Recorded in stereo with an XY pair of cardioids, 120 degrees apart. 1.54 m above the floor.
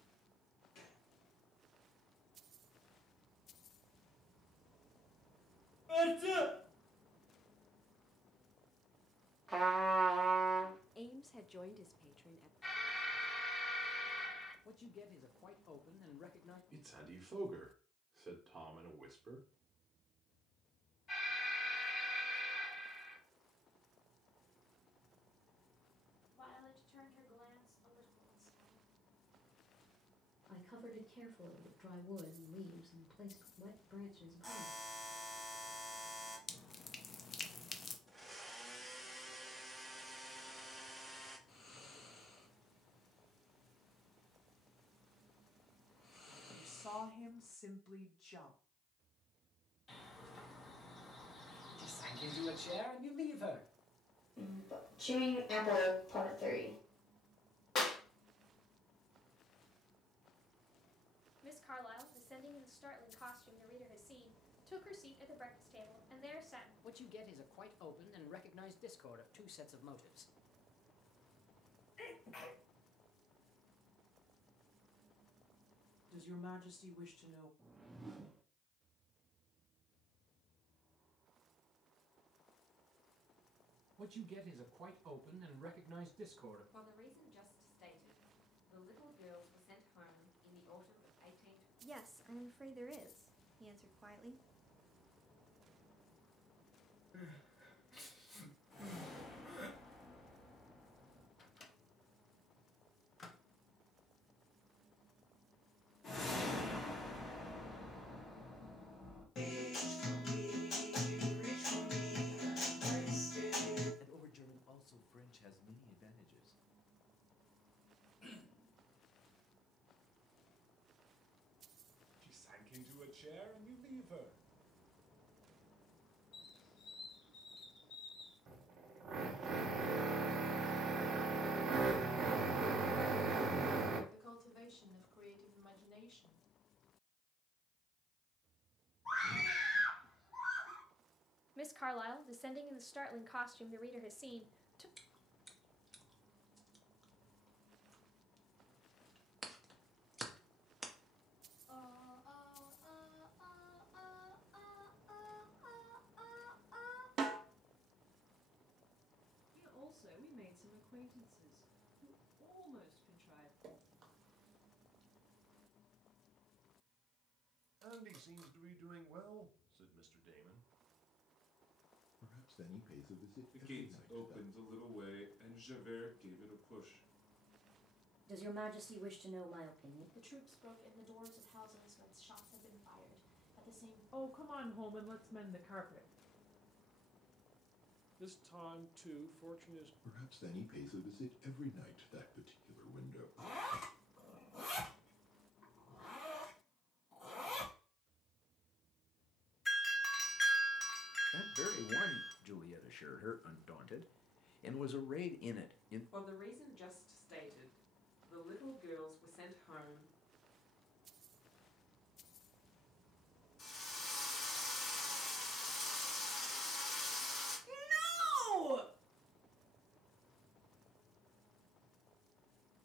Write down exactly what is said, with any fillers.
Ames had joined his patron at... What you get is a quite open and recognized... It's Andy Foger, said Tom in a whisper. Violet turned her glance a little aside. I covered it carefully with dry wood and leaves and placed wet branches upon it. Saw him simply jump. You sank into a chair and you leave her. Chewing Apple Part three. Miss Carlyle, descending in the startling costume the reader has seen, took her seat at the breakfast table, and there sat... What you get is a quite open and recognized discord of two sets of motives. Does your Majesty wish to know? What you get is a quite open and recognized discord. For the reason just stated, the little girls were sent home in the autumn of eighteen... Yes, I'm afraid there is, he answered quietly. French has many advantages. She sank into a chair and you leave her. The cultivation of creative imagination. Miss Carlyle, descending in the startling costume the reader has seen, took... Here also we made some acquaintances who almost contrived. Andy seems to be doing well, said Mister Damon. Perhaps then he pays a visit. The gate opened a little way, and Javert gave it a push. Does your Majesty wish to know my opinion? The troops broke in the doors of houses whence shots had been fired. At the same... Oh, come on home and let's mend the carpet. This time, too, fortune is... Perhaps then he pays a visit every night to that particular window. That very one, Juliet assured her, undaunted, and was arrayed in it. In For the reason just stated, the little girls were sent home. No!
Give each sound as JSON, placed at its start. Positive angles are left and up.
{"t": 0.8, "sound": "a gunshot", "azimuth_deg": 65, "distance_m": 1.5}
{"t": 5.9, "sound": "a scream", "azimuth_deg": 15, "distance_m": 0.7}
{"t": 9.5, "sound": "a trumpet", "azimuth_deg": -5, "distance_m": 0.9}
{"t": 10.9, "sound": "a woman speaking", "azimuth_deg": 15, "distance_m": 0.5}
{"t": 12.6, "sound": "an alarm", "azimuth_deg": 20, "distance_m": 0.7}
{"t": 14.7, "sound": "a man speaking", "azimuth_deg": 45, "distance_m": 0.5}
{"t": 16.7, "sound": "a man speaking", "azimuth_deg": -25, "distance_m": 1.0}
{"t": 21.1, "sound": "an alarm", "azimuth_deg": 45, "distance_m": 2.5}
{"t": 26.3, "sound": "a woman speaking", "azimuth_deg": 30, "distance_m": 1.6}
{"t": 30.5, "sound": "a woman speaking", "azimuth_deg": 15, "distance_m": 1.4}
{"t": 34.4, "sound": "a buzzer", "azimuth_deg": 0, "distance_m": 0.9}
{"t": 36.5, "sound": "dripping", "azimuth_deg": 30, "distance_m": 0.5}
{"t": 38.1, "sound": "a blender", "azimuth_deg": -5, "distance_m": 0.9}
{"t": 41.5, "sound": "snoring", "azimuth_deg": 40, "distance_m": 1.3}
{"t": 46.5, "sound": "a woman speaking", "azimuth_deg": 55, "distance_m": 1.6}
{"t": 49.9, "sound": "a bird", "azimuth_deg": 35, "distance_m": 1.3}
{"t": 51.8, "sound": "a man speaking", "azimuth_deg": 40, "distance_m": 1.7}
{"t": 54.4, "sound": "chewing", "azimuth_deg": 35, "distance_m": 2.0}
{"t": 57.8, "sound": "a clap", "azimuth_deg": 45, "distance_m": 1.7}
{"t": 61.4, "sound": "a woman speaking", "azimuth_deg": 10, "distance_m": 1.1}
{"t": 66.8, "sound": "a man speaking", "azimuth_deg": 65, "distance_m": 0.6}
{"t": 72.0, "sound": "a sneeze", "azimuth_deg": 50, "distance_m": 1.0}
{"t": 76.1, "sound": "a woman speaking", "azimuth_deg": 60, "distance_m": 1.5}
{"t": 77.6, "sound": "a whoosh", "azimuth_deg": -15, "distance_m": 0.6}
{"t": 84.0, "sound": "a man speaking", "azimuth_deg": -50, "distance_m": 1.3}
{"t": 86.7, "sound": "a woman speaking", "azimuth_deg": 50, "distance_m": 1.8}
{"t": 91.8, "sound": "a woman speaking", "azimuth_deg": -15, "distance_m": 0.7}
{"t": 97.1, "sound": "crying", "azimuth_deg": 20, "distance_m": 1.5}
{"t": 98.7, "sound": "a whoosh", "azimuth_deg": 40, "distance_m": 2.5}
{"t": 101.4, "sound": "a microwave", "azimuth_deg": 30, "distance_m": 0.7}
{"t": 106.0, "sound": "a whoosh", "azimuth_deg": 45, "distance_m": 1.7}
{"t": 109.3, "sound": "a guitar", "azimuth_deg": 50, "distance_m": 1.7}
{"t": 114.0, "sound": "a man speaking", "azimuth_deg": 45, "distance_m": 0.8}
{"t": 118.2, "sound": "throat clearing", "azimuth_deg": 30, "distance_m": 2.0}
{"t": 122.2, "sound": "a man speaking", "azimuth_deg": -35, "distance_m": 1.1}
{"t": 126.3, "sound": "a squeak", "azimuth_deg": 60, "distance_m": 1.3}
{"t": 128.5, "sound": "a drill", "azimuth_deg": -50, "distance_m": 1.1}
{"t": 134.1, "sound": "a woman speaking", "azimuth_deg": 50, "distance_m": 2.5}
{"t": 139.1, "sound": "a scream", "azimuth_deg": 50, "distance_m": 1.5}
{"t": 141.6, "sound": "a woman speaking", "azimuth_deg": 0, "distance_m": 0.6}
{"t": 145.0, "sound": "chewing", "azimuth_deg": 0, "distance_m": 0.8}
{"t": 151.7, "sound": "singing", "azimuth_deg": 50, "distance_m": 2.5}
{"t": 157.2, "sound": "a snare drum", "azimuth_deg": -60, "distance_m": 1.0}
{"t": 159.5, "sound": "a woman speaking", "azimuth_deg": 25, "distance_m": 2.0}
{"t": 163.6, "sound": "dripping", "azimuth_deg": -50, "distance_m": 0.8}
{"t": 167.8, "sound": "a man speaking", "azimuth_deg": -70, "distance_m": 0.8}
{"t": 172.2, "sound": "a man speaking", "azimuth_deg": 35, "distance_m": 0.5}
{"t": 173.5, "sound": "a man speaking", "azimuth_deg": 35, "distance_m": 2.5}
{"t": 178.3, "sound": "a woman speaking", "azimuth_deg": -20, "distance_m": 0.8}
{"t": 180.2, "sound": "a woman speaking", "azimuth_deg": 35, "distance_m": 2.5}
{"t": 184.1, "sound": "a woman speaking", "azimuth_deg": 20, "distance_m": 0.6}
{"t": 188.2, "sound": "a man speaking", "azimuth_deg": -10, "distance_m": 0.6}
{"t": 190.0, "sound": "a man speaking", "azimuth_deg": 60, "distance_m": 2.0}
{"t": 193.4, "sound": "a zipper", "azimuth_deg": 60, "distance_m": 1.7}
{"t": 199.7, "sound": "a doorbell", "azimuth_deg": 15, "distance_m": 0.9}
{"t": 201.3, "sound": "a man speaking", "azimuth_deg": 65, "distance_m": 0.5}
{"t": 206.1, "sound": "a woman speaking", "azimuth_deg": 45, "distance_m": 2.0}
{"t": 213.6, "sound": "a drill", "azimuth_deg": 50, "distance_m": 2.0}
{"t": 217.7, "sound": "a shout", "azimuth_deg": -35, "distance_m": 0.8}